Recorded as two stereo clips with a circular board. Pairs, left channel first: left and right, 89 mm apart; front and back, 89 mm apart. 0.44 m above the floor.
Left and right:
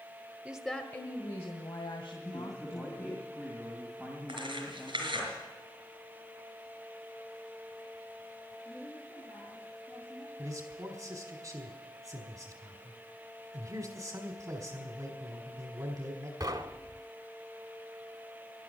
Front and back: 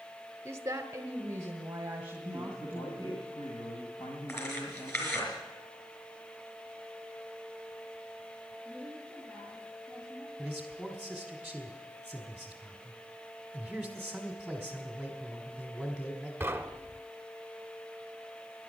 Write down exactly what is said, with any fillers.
Is there any reason why I should not avoid you? And his poor sister too, said Missus Parker. And here's the sunny place on the lake where they one day met.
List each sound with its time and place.
0.5 s a woman speaking: 150° right, 0.8 m; by 3.2 s 110° left, 4 m
2.2 s a man speaking: straight ahead, 2.5 m
4.3 s tearing paper: 65° right, 4.5 m
8.7 s a woman speaking: 60° left, 6.5 m
10.4 s a man speaking: 90° right, 1.5 m
16.4 s knocking: 120° right, 0.9 m